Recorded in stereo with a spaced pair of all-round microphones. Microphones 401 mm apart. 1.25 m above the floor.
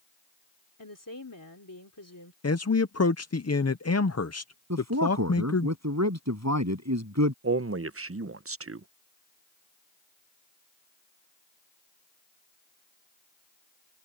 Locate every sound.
0.8 s a woman speaking: 55° left (ahead or behind)
2.4 s a man speaking: 40° left (ahead or behind)
4.7 s a man speaking: 45° right (ahead or behind)
7.4 s a man speaking: 35° right (ahead or behind)